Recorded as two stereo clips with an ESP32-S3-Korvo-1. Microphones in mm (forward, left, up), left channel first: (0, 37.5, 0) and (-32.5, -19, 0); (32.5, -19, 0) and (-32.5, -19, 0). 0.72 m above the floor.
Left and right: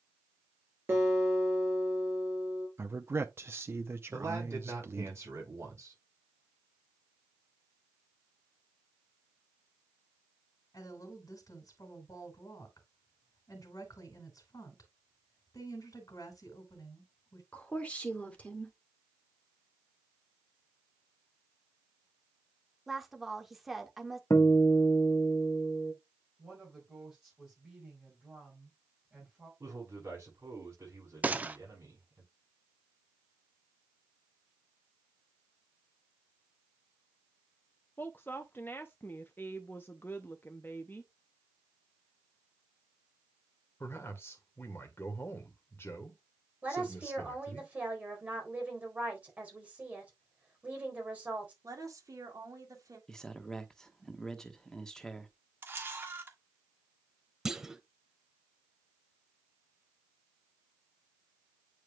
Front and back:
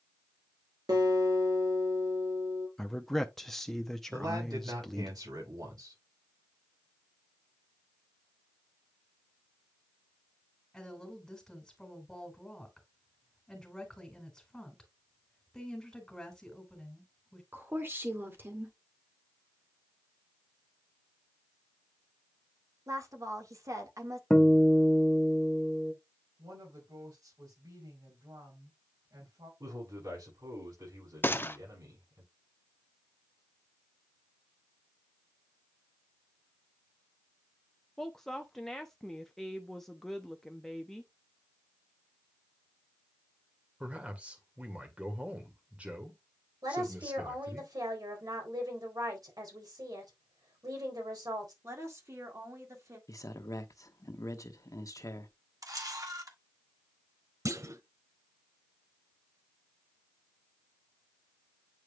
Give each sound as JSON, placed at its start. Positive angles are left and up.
{"t": 0.9, "sound": "a guitar", "azimuth_deg": 180, "distance_m": 4.0}
{"t": 2.8, "sound": "a man speaking", "azimuth_deg": -85, "distance_m": 0.6}
{"t": 4.1, "sound": "a man speaking", "azimuth_deg": -165, "distance_m": 4.0}
{"t": 10.7, "sound": "a woman speaking", "azimuth_deg": 85, "distance_m": 3.5}
{"t": 17.5, "sound": "a woman speaking", "azimuth_deg": 130, "distance_m": 2.0}
{"t": 22.9, "sound": "a woman speaking", "azimuth_deg": 155, "distance_m": 1.6}
{"t": 24.3, "sound": "a guitar", "azimuth_deg": 80, "distance_m": 1.0}
{"t": 26.4, "sound": "a woman speaking", "azimuth_deg": 165, "distance_m": 4.0}
{"t": 29.6, "sound": "a man speaking", "azimuth_deg": -165, "distance_m": 6.5}
{"t": 31.2, "sound": "a gunshot", "azimuth_deg": -55, "distance_m": 0.6}
{"t": 38.0, "sound": "a woman speaking", "azimuth_deg": 80, "distance_m": 0.7}
{"t": 43.8, "sound": "a man speaking", "azimuth_deg": 110, "distance_m": 1.9}
{"t": 46.6, "sound": "a woman speaking", "azimuth_deg": 170, "distance_m": 3.5}
{"t": 51.6, "sound": "a woman speaking", "azimuth_deg": -145, "distance_m": 2.0}
{"t": 53.1, "sound": "a man speaking", "azimuth_deg": -20, "distance_m": 1.1}
{"t": 55.6, "sound": "a camera shutter", "azimuth_deg": -175, "distance_m": 1.6}
{"t": 57.5, "sound": "a clunk", "azimuth_deg": 160, "distance_m": 0.7}